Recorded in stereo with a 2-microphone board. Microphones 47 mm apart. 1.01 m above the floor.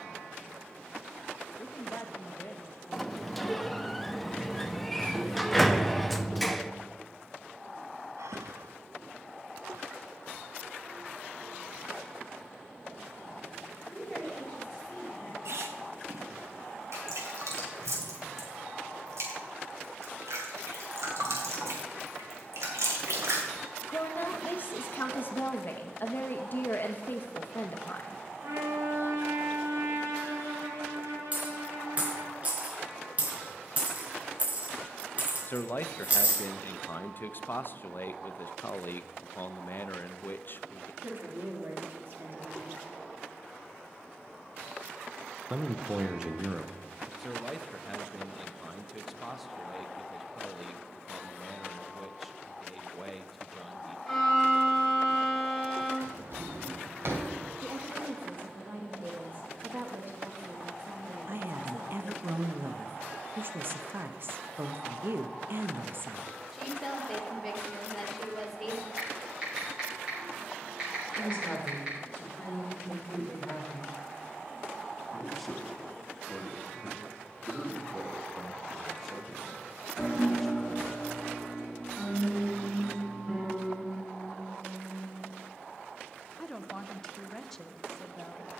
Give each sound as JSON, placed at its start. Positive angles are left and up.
{"t": 1.6, "sound": "a man speaking", "side_deg": 35, "distance_m": 0.8}
{"t": 2.9, "sound": "a sliding door", "side_deg": 0, "distance_m": 0.6}
{"t": 8.2, "sound": "breathing", "side_deg": -80, "distance_m": 0.6}
{"t": 13.9, "sound": "a woman speaking", "side_deg": 10, "distance_m": 5.5}
{"t": 15.4, "sound": "a squeak", "side_deg": -70, "distance_m": 1.3}
{"t": 16.9, "sound": "dripping", "side_deg": -80, "distance_m": 3.0}
{"t": 23.9, "sound": "a woman speaking", "side_deg": 45, "distance_m": 0.8}
{"t": 28.4, "sound": "a trumpet", "side_deg": -75, "distance_m": 4.5}
{"t": 31.3, "sound": "a dropped coin", "side_deg": -30, "distance_m": 4.0}
{"t": 35.5, "sound": "a man speaking", "side_deg": 50, "distance_m": 0.5}
{"t": 41.0, "sound": "a woman speaking", "side_deg": -50, "distance_m": 2.5}
{"t": 45.5, "sound": "a man speaking", "side_deg": -15, "distance_m": 0.6}
{"t": 47.2, "sound": "a man speaking", "side_deg": 0, "distance_m": 0.6}
{"t": 54.1, "sound": "a violin", "side_deg": 0, "distance_m": 3.5}
{"t": 56.0, "sound": "a drawer", "side_deg": -60, "distance_m": 2.0}
{"t": 57.6, "sound": "a woman speaking", "side_deg": -40, "distance_m": 1.1}
{"t": 61.3, "sound": "a woman speaking", "side_deg": -50, "distance_m": 0.8}
{"t": 66.5, "sound": "a woman speaking", "side_deg": 0, "distance_m": 2.5}
{"t": 69.0, "sound": "typing on a keyboard", "side_deg": -20, "distance_m": 6.0}
{"t": 71.1, "sound": "a woman speaking", "side_deg": 20, "distance_m": 4.5}
{"t": 75.1, "sound": "a man speaking", "side_deg": 5, "distance_m": 1.3}
{"t": 80.0, "sound": "a piano", "side_deg": 0, "distance_m": 1.6}
{"t": 86.4, "sound": "a woman speaking", "side_deg": 10, "distance_m": 0.7}